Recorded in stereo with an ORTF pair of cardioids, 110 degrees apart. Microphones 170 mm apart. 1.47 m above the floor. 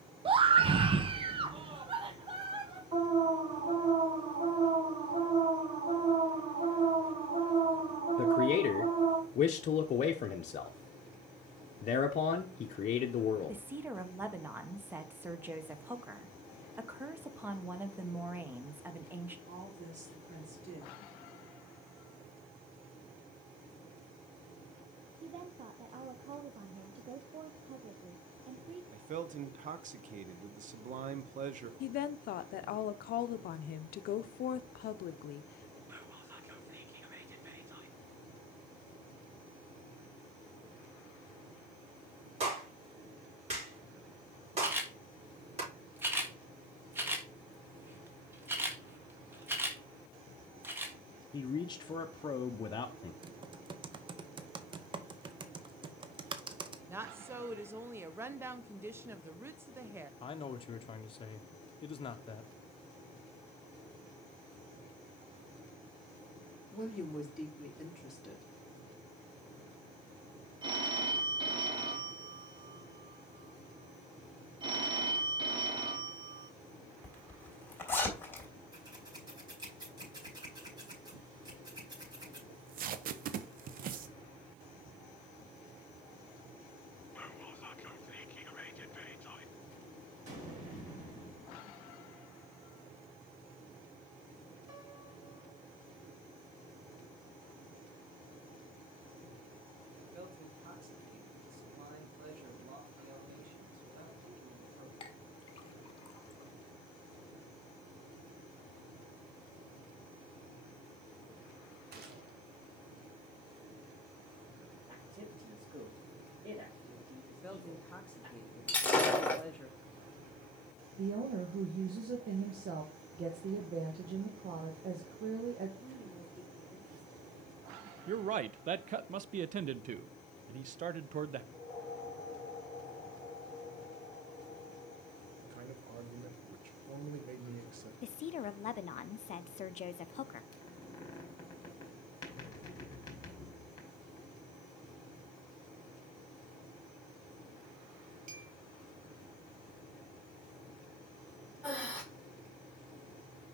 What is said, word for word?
The Creator wished to look away from himself. Thereupon, he created the world. The cedar of Lebanon, said Sir Joseph Hooker, occurs upon one of the moraines of an ancient... All this the prince did. He then thought that Allah called upon him to go forth publicly and preach. I felt intoxicated with the sublime pleasure. He then thought that Allah called upon him to go forth publicly. He reached for a probe without thinking. Not so, it is only a rundown condition of the roots of the hair. I know what you were trying to say. It is not that. William was deeply interested. Intoxicated with pleasure. The owner who uses a thing himself gets the advantage in the product as clearly as... You're right. That cut must be attended to. And he started toward that. The kind of argument which formally made me accept. The cedar of Lebanon, said Sir Joseph Hooker.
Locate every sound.
0.2 s a scream: 30° right, 0.5 m
2.9 s an alarm: 40° right, 5 m
8.2 s a man speaking: 45° left, 0.8 m
13.5 s a woman speaking: 10° right, 1.2 m
19.5 s a woman speaking: 45° right, 4 m
25.2 s a woman speaking: 35° right, 0.7 m
28.9 s a man speaking: 50° right, 0.8 m
31.8 s a woman speaking: 65° left, 0.6 m
35.9 s whispering: 15° right, 1.3 m
42.4 s a clap: 40° right, 4.5 m
44.6 s a camera shutter: 15° right, 1.5 m
51.3 s a man speaking: 25° left, 0.8 m
53.2 s typing on a keyboard: 30° right, 0.8 m
56.9 s a woman speaking: 15° right, 0.7 m
60.2 s a man speaking: 35° left, 0.9 m
66.7 s a woman speaking: 5° right, 2.5 m
70.6 s a phone ringing: 30° right, 1.3 m
77.0 s a zipper: 15° left, 3 m
78.7 s scissors: 25° right, 4.5 m
82.5 s tape being pulled: 60° right, 0.7 m
87.2 s whispering: 10° left, 0.6 m
90.3 s an explosion: 45° right, 3.5 m
94.7 s a piano: 30° right, 3.5 m
100.0 s a man speaking: 60° right, 2.5 m
105.0 s a clink: 35° left, 1.1 m
111.9 s a gunshot: 70° right, 1.8 m
114.9 s a man speaking: 25° right, 2.5 m
117.3 s a man speaking: 10° left, 0.9 m
118.7 s breaking glass: 10° left, 2.5 m
121.0 s a woman speaking: 65° right, 1.4 m
125.8 s a woman speaking: 10° right, 3.5 m
128.1 s a man speaking: 50° right, 0.6 m
131.5 s a whoosh: 5° left, 3 m
135.5 s a man speaking: 60° right, 1.2 m
138.0 s a woman speaking: 45° left, 0.6 m
140.5 s a squeak: 20° left, 2.5 m
148.3 s a clink: 60° right, 1.6 m
151.6 s breathing: 10° right, 3 m